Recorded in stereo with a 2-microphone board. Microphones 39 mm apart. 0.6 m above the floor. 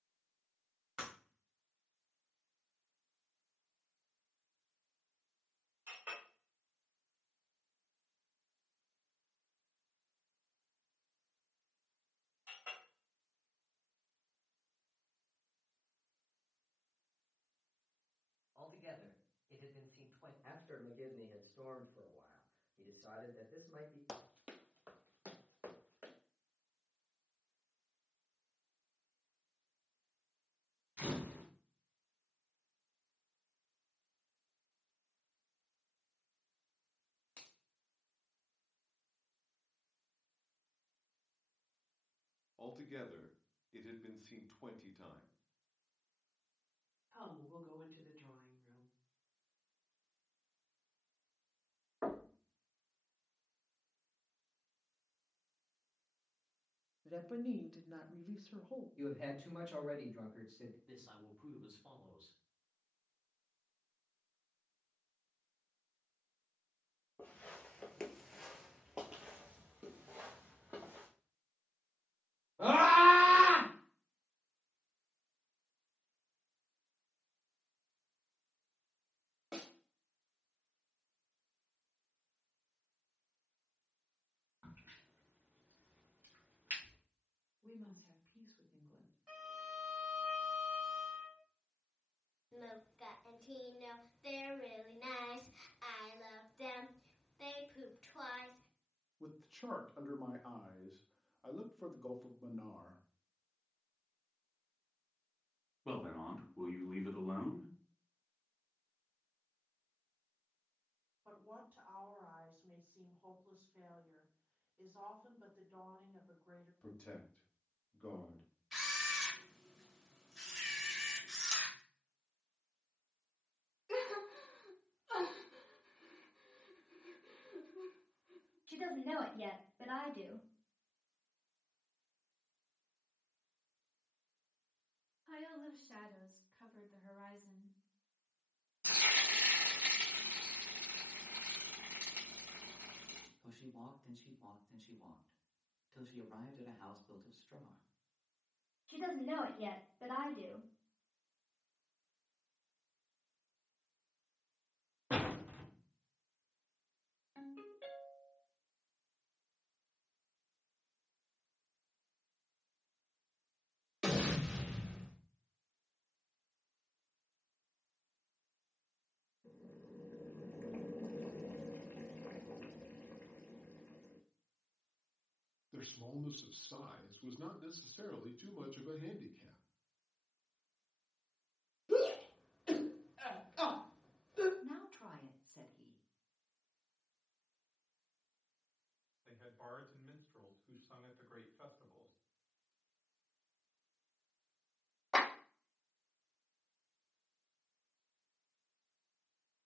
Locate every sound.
1.0 s breaking glass: 25° right (ahead or behind), 1.3 m
5.9 s a clink: 75° right (ahead or behind), 1.6 m
12.5 s a clink: 60° right (ahead or behind), 1.9 m
18.6 s a man speaking: 50° right (ahead or behind), 1.9 m
20.4 s a man speaking: 50° right (ahead or behind), 2.0 m
24.1 s running footsteps: 15° right (ahead or behind), 0.6 m; by 26.1 s 60° right (ahead or behind), 1.7 m
31.0 s a camera shutter: 55° right (ahead or behind), 1.9 m
37.4 s a finger snap: 35° left (ahead or behind), 0.9 m
42.6 s a man speaking: 20° left (ahead or behind), 0.6 m
47.1 s a woman speaking: 50° right (ahead or behind), 1.8 m
52.0 s knocking: 30° right (ahead or behind), 0.6 m
57.0 s a woman speaking: 15° right (ahead or behind), 0.6 m
59.0 s a man speaking: 15° right (ahead or behind), 1.3 m
60.9 s a man speaking: 30° right (ahead or behind), 1.1 m
67.2 s footsteps: 45° left (ahead or behind), 0.9 m; by 71.1 s 60° right (ahead or behind), 1.7 m
72.6 s a scream: 60° right (ahead or behind), 1.9 m
79.5 s a snare drum: 10° right (ahead or behind), 1.1 m
84.6 s a crack: 70° right (ahead or behind), 1.2 m
87.6 s a woman speaking: 60° right (ahead or behind), 1.8 m
89.3 s a violin: 20° right (ahead or behind), 1.8 m
92.5 s singing: 20° left (ahead or behind), 0.8 m
99.2 s a man speaking: 5° right (ahead or behind), 0.6 m
105.8 s a man speaking: 5° left (ahead or behind), 1.0 m
111.2 s a woman speaking: 55° right (ahead or behind), 2 m
116.8 s a man speaking: 30° left (ahead or behind), 0.9 m
118.7 s a camera shutter: 10° right (ahead or behind), 1.0 m
123.9 s a gasp: 5° left (ahead or behind), 1.3 m
128.7 s a woman speaking: 45° right (ahead or behind), 1.3 m
135.3 s a woman speaking: 15° right (ahead or behind), 1.2 m
138.8 s frying: 55° right (ahead or behind), 1.4 m
143.4 s a man speaking: centre (ahead or behind), 1.6 m
148.9 s a woman speaking: 35° right (ahead or behind), 1.6 m
155.1 s a door slam: 45° right (ahead or behind), 0.9 m
157.3 s a ringtone: 75° right (ahead or behind), 1.6 m
164.0 s an explosion: 20° right (ahead or behind), 1.1 m
169.4 s boiling: 60° left (ahead or behind), 0.7 m
175.7 s a man speaking: 25° right (ahead or behind), 0.7 m
181.9 s a shout: 25° left (ahead or behind), 1.1 m
184.6 s a woman speaking: 25° left (ahead or behind), 0.8 m
189.2 s a man speaking: 50° right (ahead or behind), 2.0 m
195.1 s a clap: 20° right (ahead or behind), 1.2 m